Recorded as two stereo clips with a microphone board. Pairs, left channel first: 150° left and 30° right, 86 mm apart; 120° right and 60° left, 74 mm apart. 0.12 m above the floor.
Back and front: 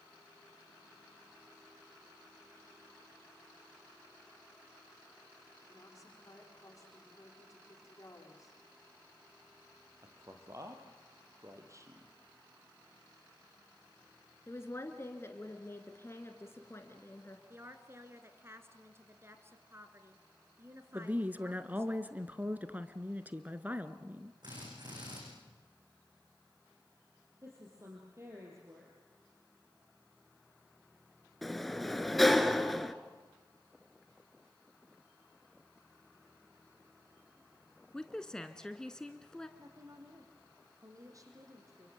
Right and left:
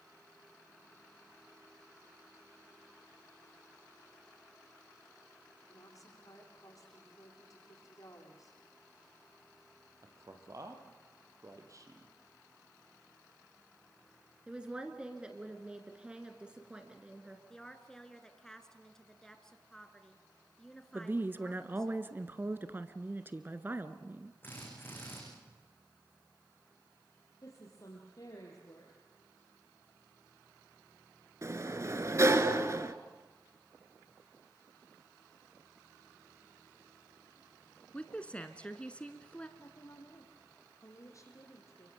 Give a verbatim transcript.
Max cost forty to fifty dollars. A cravat? Cried she. There was one thing that would have made the pang of disappointment in her. The art failure that cast him into the depths of poverty. Unified but these were not always imposed upon a community by violent means. This is some fairy's work. With this answer, he seemed flat. Nothing on earth. Only what she did into it.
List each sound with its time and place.
5.7 s a woman speaking: 160° right, 7.5 m
10.0 s a man speaking: 20° left, 3.5 m
14.5 s a woman speaking: 125° left, 1.8 m
17.5 s a woman speaking: 45° right, 1.9 m
20.9 s a woman speaking: 25° left, 1.2 m
24.4 s a drill: 60° right, 8.5 m
27.4 s a woman speaking: 80° right, 4 m
31.4 s a sliding door: 60° left, 1.3 m
37.9 s a woman speaking: 150° right, 1.0 m
39.6 s a woman speaking: 75° right, 4.5 m